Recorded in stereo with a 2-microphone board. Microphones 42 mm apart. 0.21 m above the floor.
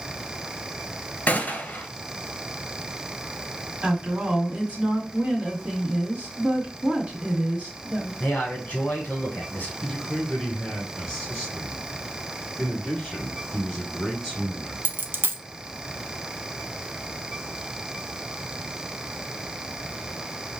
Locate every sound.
1.3 s a gunshot: 40° left (ahead or behind), 0.7 m
3.8 s a woman speaking: 30° right (ahead or behind), 1.6 m
8.2 s a man speaking: 40° left (ahead or behind), 1.3 m
9.8 s a man speaking: 20° left (ahead or behind), 3 m
14.8 s a dropped coin: 55° right (ahead or behind), 0.6 m